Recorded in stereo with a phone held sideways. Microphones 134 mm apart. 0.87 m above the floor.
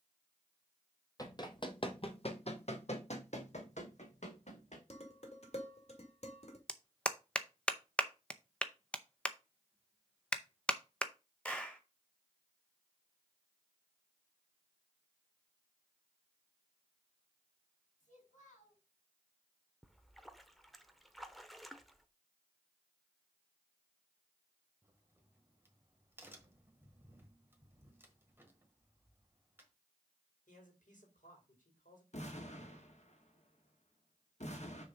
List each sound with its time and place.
1.2 s running footsteps: 30° left (ahead or behind), 1.2 m; by 4.8 s 60° left (ahead or behind), 2 m
4.9 s dishes clattering: 55° left (ahead or behind), 1.9 m
6.7 s a clap: 10° left (ahead or behind), 0.6 m
11.4 s a clap: 5° left (ahead or behind), 1.3 m
18.0 s a child speaking: 65° left (ahead or behind), 3.5 m
19.8 s a splash: centre (ahead or behind), 0.8 m
24.8 s a crack: 15° right (ahead or behind), 1.5 m
30.5 s a man speaking: 75° left (ahead or behind), 3.5 m
32.1 s an explosion: 55° left (ahead or behind), 1.6 m